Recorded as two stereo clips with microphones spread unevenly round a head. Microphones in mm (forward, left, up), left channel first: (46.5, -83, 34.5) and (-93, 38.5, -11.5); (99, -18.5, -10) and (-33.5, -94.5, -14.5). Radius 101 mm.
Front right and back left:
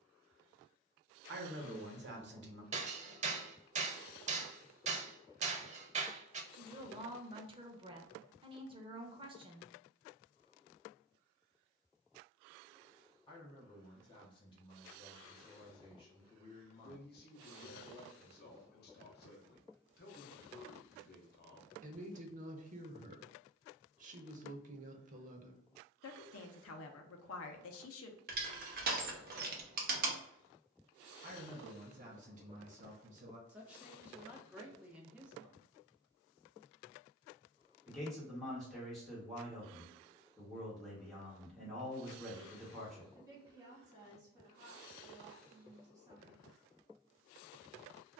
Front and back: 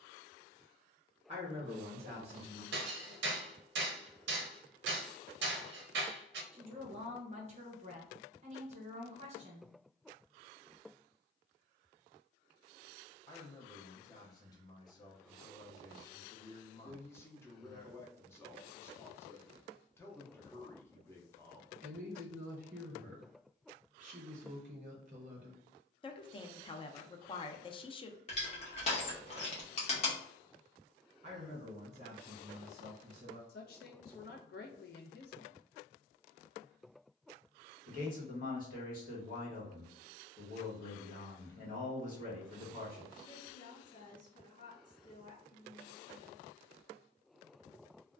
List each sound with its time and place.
1.3 s a man speaking: 150° left, 0.9 m
2.7 s hammering: 165° right, 0.5 m
6.5 s a woman speaking: 175° left, 0.7 m
13.3 s a man speaking: 20° left, 0.8 m
16.8 s a man speaking: 35° right, 0.8 m
21.8 s a woman speaking: 165° left, 0.7 m
26.0 s a woman speaking: 25° right, 0.6 m
28.3 s crushing: 90° left, 0.6 m
31.2 s a man speaking: 165° left, 1.2 m
33.5 s a woman speaking: 65° left, 0.6 m
37.9 s a man speaking: 60° left, 1.2 m
43.1 s a woman speaking: 75° left, 1.6 m